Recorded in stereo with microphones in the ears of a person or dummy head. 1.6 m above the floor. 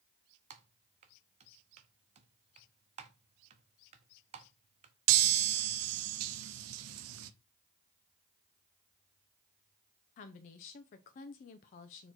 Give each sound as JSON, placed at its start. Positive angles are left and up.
{"t": 0.5, "sound": "typing on a keyboard", "side_deg": -40, "distance_m": 0.7}
{"t": 5.1, "sound": "a chime", "side_deg": -80, "distance_m": 0.7}
{"t": 10.2, "sound": "a woman speaking", "side_deg": 45, "distance_m": 0.6}